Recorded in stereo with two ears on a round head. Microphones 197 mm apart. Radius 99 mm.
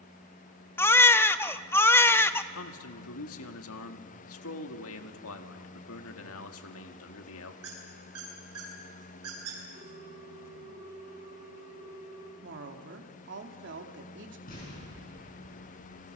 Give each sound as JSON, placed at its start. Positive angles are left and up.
{"t": 0.8, "sound": "a baby crying", "side_deg": 10, "distance_m": 0.8}
{"t": 2.5, "sound": "a man speaking", "side_deg": 70, "distance_m": 2.0}
{"t": 7.6, "sound": "a squeak", "side_deg": -70, "distance_m": 9.0}
{"t": 9.7, "sound": "a ringtone", "side_deg": -35, "distance_m": 8.0}
{"t": 12.4, "sound": "a woman speaking", "side_deg": -55, "distance_m": 2.5}
{"t": 14.5, "sound": "an explosion", "side_deg": 40, "distance_m": 8.5}